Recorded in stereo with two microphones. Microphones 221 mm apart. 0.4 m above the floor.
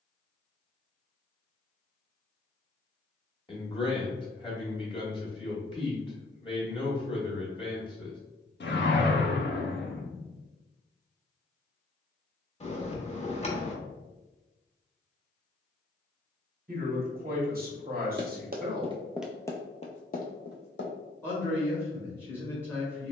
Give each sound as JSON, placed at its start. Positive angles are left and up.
{"t": 3.5, "sound": "a man speaking", "side_deg": 25, "distance_m": 0.9}
{"t": 8.6, "sound": "a whoosh", "side_deg": 55, "distance_m": 0.5}
{"t": 12.6, "sound": "a bell", "side_deg": 30, "distance_m": 0.6}
{"t": 16.7, "sound": "a man speaking", "side_deg": -45, "distance_m": 1.2}
{"t": 18.2, "sound": "running footsteps", "side_deg": -55, "distance_m": 0.7}
{"t": 21.2, "sound": "a man speaking", "side_deg": 10, "distance_m": 0.9}